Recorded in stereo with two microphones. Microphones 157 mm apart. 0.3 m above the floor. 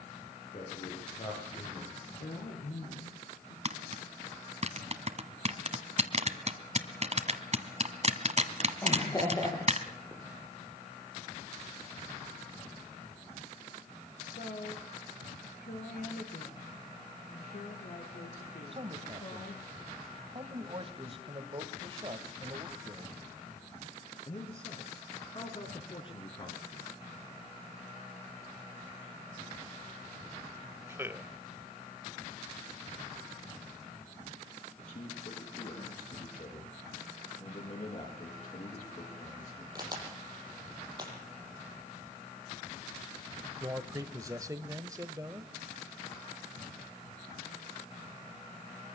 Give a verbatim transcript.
How many oysters can a boat fish up in a workday? And in the sense, how's out the fortune you promised me? Clear. The chief put the two ends to each other, and a minute after, turned his foot down. More prepossessing then, said Bella.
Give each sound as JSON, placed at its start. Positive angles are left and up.
{"t": 0.5, "sound": "a man speaking", "side_deg": 55, "distance_m": 7.0}
{"t": 2.2, "sound": "a woman speaking", "side_deg": 75, "distance_m": 6.5}
{"t": 3.6, "sound": "tapping", "side_deg": -50, "distance_m": 1.8}
{"t": 8.8, "sound": "laughter", "side_deg": 15, "distance_m": 6.5}
{"t": 14.2, "sound": "a woman speaking", "side_deg": 80, "distance_m": 4.5}
{"t": 18.6, "sound": "a man speaking", "side_deg": -40, "distance_m": 2.0}
{"t": 24.3, "sound": "a man speaking", "side_deg": 35, "distance_m": 3.5}
{"t": 30.9, "sound": "a man speaking", "side_deg": -15, "distance_m": 0.9}
{"t": 34.8, "sound": "a man speaking", "side_deg": 50, "distance_m": 9.5}
{"t": 39.8, "sound": "a crack", "side_deg": -25, "distance_m": 7.5}
{"t": 43.6, "sound": "a man speaking", "side_deg": -25, "distance_m": 1.1}